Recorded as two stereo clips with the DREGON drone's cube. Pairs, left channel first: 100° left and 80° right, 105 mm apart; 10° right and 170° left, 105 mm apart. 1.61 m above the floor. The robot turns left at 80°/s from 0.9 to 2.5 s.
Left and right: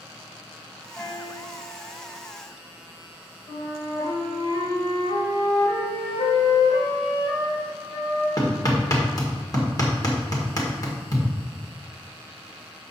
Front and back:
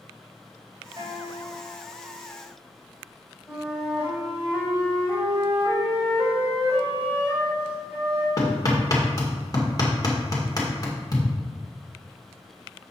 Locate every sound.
1.0 s a guitar: 175° right, 2.5 m; by 2.4 s 75° left, 2.5 m
3.5 s a flute: 95° left, 3.5 m
8.4 s hammering: 45° left, 1.8 m